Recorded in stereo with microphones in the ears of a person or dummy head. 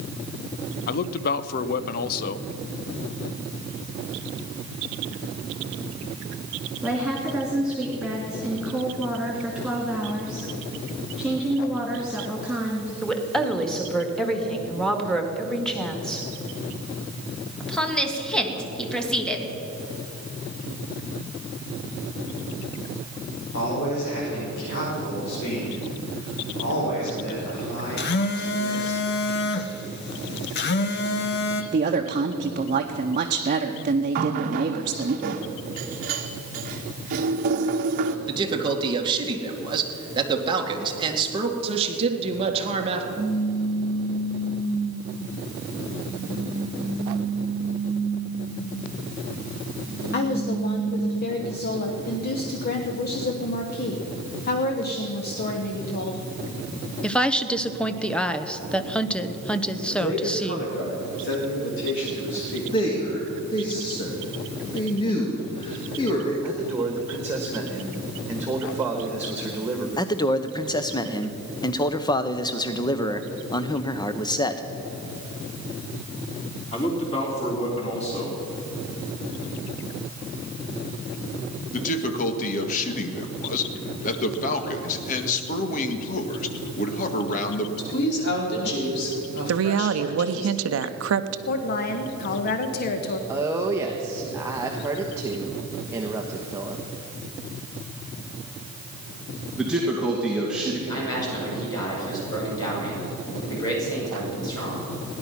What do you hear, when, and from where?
0.9 s a man speaking: 50° left (ahead or behind), 0.7 m
6.8 s a woman speaking: centre (ahead or behind), 2 m
13.0 s a woman speaking: 5° left (ahead or behind), 1.8 m
17.6 s a woman speaking: centre (ahead or behind), 2 m
23.5 s a man speaking: 70° left (ahead or behind), 5.5 m
28.0 s a phone buzzing: 60° left (ahead or behind), 0.9 m
31.7 s a woman speaking: 30° right (ahead or behind), 0.8 m
34.1 s a running tap: 45° right (ahead or behind), 0.9 m
38.3 s a man speaking: 30° right (ahead or behind), 1.9 m
41.6 s a woman speaking: 35° right (ahead or behind), 1.5 m
43.1 s a pop: 30° right (ahead or behind), 5.5 m
50.1 s a woman speaking: 50° left (ahead or behind), 1.0 m
57.0 s a woman speaking: 5° left (ahead or behind), 0.9 m
59.9 s a man speaking: 70° left (ahead or behind), 2.5 m
62.7 s a man speaking: 25° left (ahead or behind), 2 m
66.4 s a man speaking: 10° right (ahead or behind), 1.4 m
70.0 s a man speaking: 20° left (ahead or behind), 0.8 m
76.7 s a man speaking: 40° left (ahead or behind), 3.5 m
81.7 s a man speaking: 40° left (ahead or behind), 1.6 m
87.8 s a woman speaking: 60° left (ahead or behind), 4.5 m
89.5 s a woman speaking: 65° right (ahead or behind), 0.6 m
91.5 s a woman speaking: 55° left (ahead or behind), 1.2 m
93.3 s a woman speaking: 20° right (ahead or behind), 1.3 m
99.6 s a man speaking: 5° right (ahead or behind), 2 m
100.9 s a man speaking: 20° left (ahead or behind), 6 m